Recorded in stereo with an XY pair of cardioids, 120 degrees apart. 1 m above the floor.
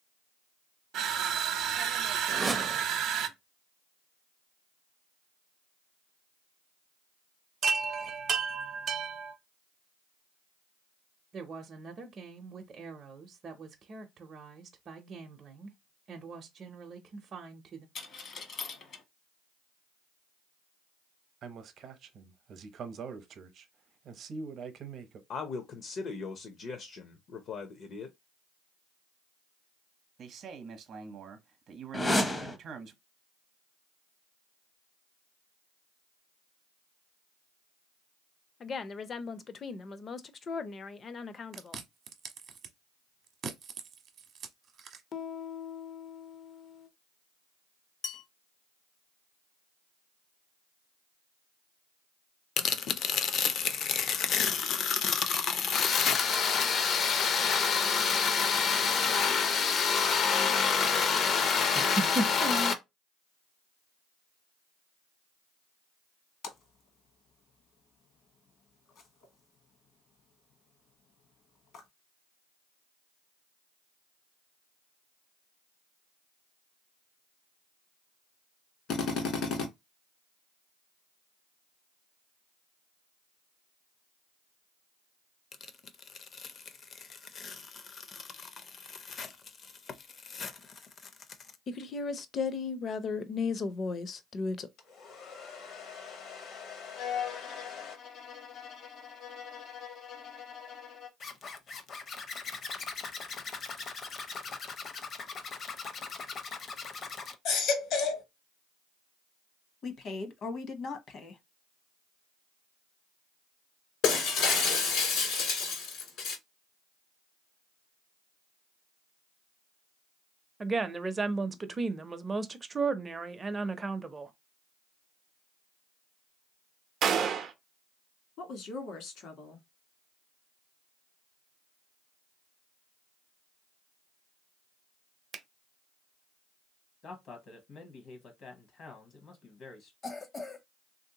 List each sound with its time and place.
0.9 s crushing: 70° right, 0.8 m
2.3 s a whoosh: 15° right, 0.5 m
7.6 s a chime: 50° right, 0.8 m
11.3 s a woman speaking: 40° right, 0.6 m
17.9 s a dropped coin: 50° left, 0.9 m
21.4 s a man speaking: 55° right, 0.8 m
25.3 s a man speaking: 55° left, 0.6 m
30.2 s a man speaking: 50° right, 0.9 m
31.9 s a whoosh: 15° left, 0.6 m
38.6 s a woman speaking: 40° left, 0.5 m
41.5 s chewing: 50° right, 0.9 m
45.1 s a piano: 50° left, 0.5 m
48.0 s a bell: 45° left, 0.8 m
52.6 s tearing paper: 55° left, 0.5 m
55.7 s sawing: 50° left, 0.5 m
61.8 s a giggle: 20° right, 0.6 m
66.4 s a splash: 60° left, 1.1 m
78.9 s a drill: 65° left, 1.4 m
85.5 s tearing paper: 40° left, 0.5 m
91.7 s a woman speaking: 40° left, 0.5 m
94.8 s a hair dryer: 70° left, 0.9 m
97.0 s a violin: 55° left, 0.8 m
101.2 s a zipper: 45° left, 0.6 m
107.5 s a baby crying: 65° left, 1.0 m
109.8 s a woman speaking: 55° left, 0.9 m
114.0 s breaking glass: 70° left, 1.5 m
120.6 s a woman speaking: 25° right, 0.5 m
127.0 s a gunshot: 50° right, 0.5 m
128.4 s a woman speaking: 65° left, 1.3 m
135.3 s a finger snap: 40° right, 0.6 m
137.0 s a man speaking: 55° left, 0.9 m
140.0 s a cough: 35° left, 0.6 m